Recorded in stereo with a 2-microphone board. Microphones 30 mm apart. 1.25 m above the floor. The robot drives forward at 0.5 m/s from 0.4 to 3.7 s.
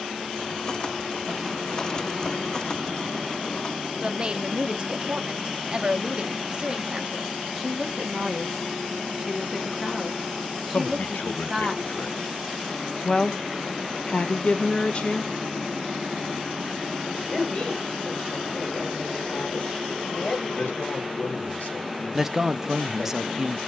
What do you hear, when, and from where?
4.0 s a woman speaking: 30° right (ahead or behind), 0.8 m
7.6 s a woman speaking: 5° right (ahead or behind), 1.5 m
10.7 s a man speaking: 75° left (ahead or behind), 0.9 m
13.0 s a woman speaking: 35° left (ahead or behind), 0.9 m
17.3 s a woman speaking: 35° left (ahead or behind), 4.5 m
20.5 s a man speaking: 70° left (ahead or behind), 3.5 m
22.1 s a man speaking: 20° right (ahead or behind), 0.6 m